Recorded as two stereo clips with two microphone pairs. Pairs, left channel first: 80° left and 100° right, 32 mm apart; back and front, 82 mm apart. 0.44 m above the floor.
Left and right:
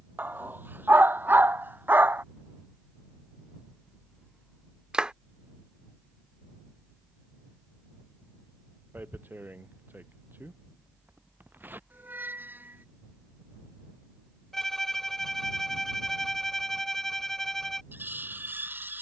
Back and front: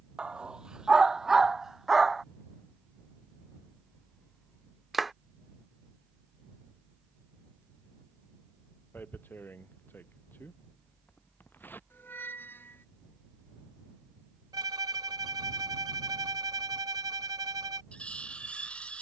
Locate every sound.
0.2 s a dog barking: 80° right; by 2.2 s 90° right
4.9 s a clap: 85° right
8.9 s tearing paper: 115° right
11.9 s a squeak: 115° right
14.5 s a violin: 5° left
17.9 s cutlery clinking: 105° right